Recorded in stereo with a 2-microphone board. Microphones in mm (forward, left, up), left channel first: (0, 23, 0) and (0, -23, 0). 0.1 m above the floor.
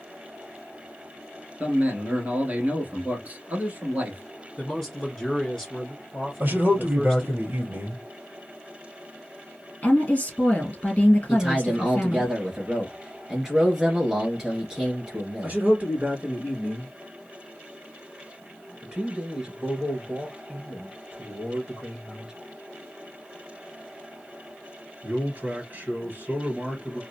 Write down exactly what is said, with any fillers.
Some men learn all they know from books, others from life. The most luxurious were often... I should hope to be back in the evening. Emma is spoiled by being the cleverest. He tied them all family. together with a rope and drove them along till he came to a mill. I should hope to be back in the evening. For two days, Bobo walked inland toward the great mountain. The old tracks show so remarkable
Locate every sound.
1.6 s a man speaking: 35° right (ahead or behind), 1.2 m
4.6 s a man speaking: 10° left (ahead or behind), 1.4 m
6.4 s a man speaking: 50° right (ahead or behind), 1.6 m
9.8 s a woman speaking: 35° left (ahead or behind), 1.9 m
11.3 s a man speaking: 15° right (ahead or behind), 1.3 m
15.4 s a man speaking: 35° right (ahead or behind), 2 m
18.8 s a man speaking: 20° right (ahead or behind), 1.3 m
25.0 s a man speaking: 40° right (ahead or behind), 2.0 m